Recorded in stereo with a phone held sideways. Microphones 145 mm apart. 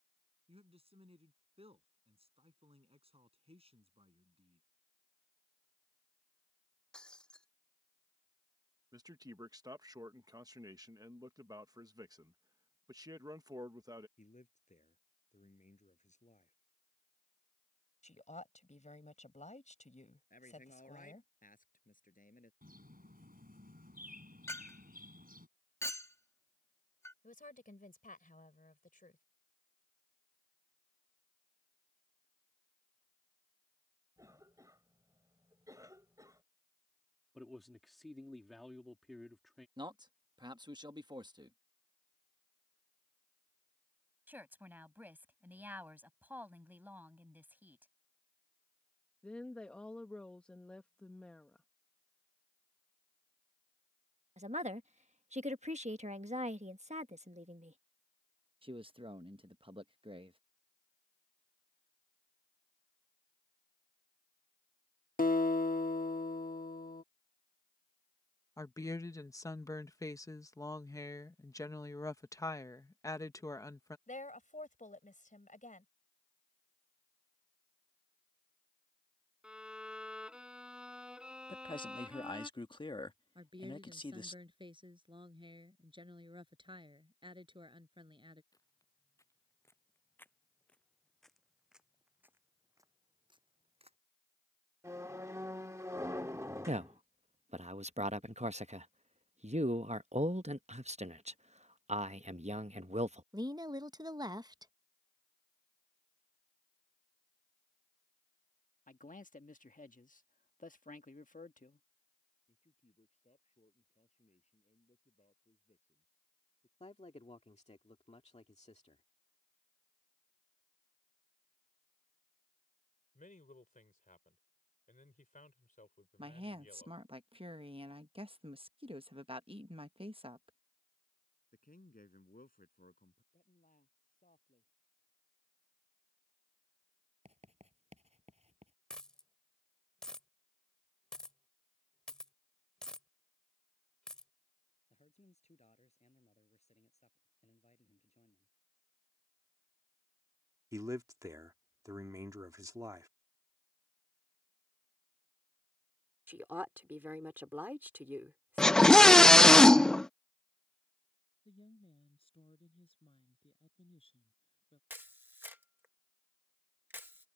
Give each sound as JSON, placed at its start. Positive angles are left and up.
{"t": 0.5, "sound": "a man speaking", "side_deg": -40}
{"t": 6.9, "sound": "breaking glass", "side_deg": 5}
{"t": 8.9, "sound": "a man speaking", "side_deg": -25}
{"t": 14.2, "sound": "a man speaking", "side_deg": 55}
{"t": 18.0, "sound": "a woman speaking", "side_deg": 55}
{"t": 20.3, "sound": "a man speaking", "side_deg": 70}
{"t": 22.6, "sound": "a bird", "side_deg": -90}
{"t": 24.5, "sound": "a clink", "side_deg": 20}
{"t": 27.2, "sound": "a woman speaking", "side_deg": 75}
{"t": 34.2, "sound": "a cough", "side_deg": -25}
{"t": 37.4, "sound": "a man speaking", "side_deg": 0}
{"t": 39.8, "sound": "a man speaking", "side_deg": -30}
{"t": 44.3, "sound": "a woman speaking", "side_deg": -15}
{"t": 49.2, "sound": "a woman speaking", "side_deg": 10}
{"t": 54.4, "sound": "a woman speaking", "side_deg": -50}
{"t": 58.6, "sound": "a man speaking", "side_deg": -35}
{"t": 65.2, "sound": "a guitar", "side_deg": 80}
{"t": 68.6, "sound": "a woman speaking", "side_deg": 25}
{"t": 74.1, "sound": "a woman speaking", "side_deg": 65}
{"t": 79.4, "sound": "a violin", "side_deg": -5}
{"t": 81.5, "sound": "a man speaking", "side_deg": 35}
{"t": 83.3, "sound": "a woman speaking", "side_deg": -35}
{"t": 88.5, "sound": "footsteps", "side_deg": 25}
{"t": 94.8, "sound": "a squeak", "side_deg": -20}
{"t": 96.7, "sound": "a man speaking", "side_deg": -50}
{"t": 103.3, "sound": "a woman speaking", "side_deg": -25}
{"t": 108.9, "sound": "a man speaking", "side_deg": 65}
{"t": 112.5, "sound": "a man speaking", "side_deg": 50}
{"t": 116.8, "sound": "a man speaking", "side_deg": 50}
{"t": 123.2, "sound": "a man speaking", "side_deg": 70}
{"t": 126.2, "sound": "a woman speaking", "side_deg": -40}
{"t": 131.5, "sound": "a man speaking", "side_deg": 75}
{"t": 133.3, "sound": "a man speaking", "side_deg": 70}
{"t": 137.2, "sound": "writing", "side_deg": -50}
{"t": 138.9, "sound": "a dropped coin", "side_deg": 5}
{"t": 144.9, "sound": "a man speaking", "side_deg": 50}
{"t": 150.7, "sound": "a man speaking", "side_deg": -20}
{"t": 156.3, "sound": "a woman speaking", "side_deg": -15}
{"t": 158.6, "sound": "a scream", "side_deg": 5}
{"t": 161.4, "sound": "a woman speaking", "side_deg": 40}
{"t": 164.9, "sound": "a camera shutter", "side_deg": -15}